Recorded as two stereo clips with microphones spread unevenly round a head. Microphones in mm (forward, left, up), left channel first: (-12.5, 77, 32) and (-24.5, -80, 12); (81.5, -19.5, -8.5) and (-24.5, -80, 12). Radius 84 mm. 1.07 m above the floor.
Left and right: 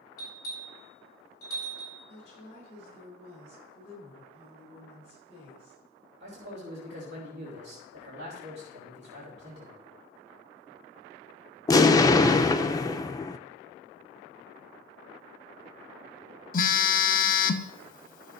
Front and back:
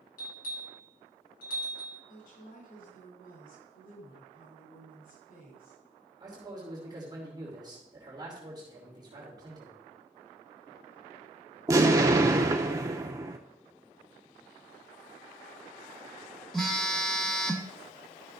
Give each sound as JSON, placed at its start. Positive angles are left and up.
{"t": 0.2, "sound": "a bell", "azimuth_deg": 15, "distance_m": 3.5}
{"t": 2.1, "sound": "a woman speaking", "azimuth_deg": 35, "distance_m": 4.0}
{"t": 6.2, "sound": "a man speaking", "azimuth_deg": -90, "distance_m": 3.0}
{"t": 11.7, "sound": "an explosion", "azimuth_deg": 145, "distance_m": 0.6}
{"t": 16.5, "sound": "a phone buzzing", "azimuth_deg": 120, "distance_m": 0.6}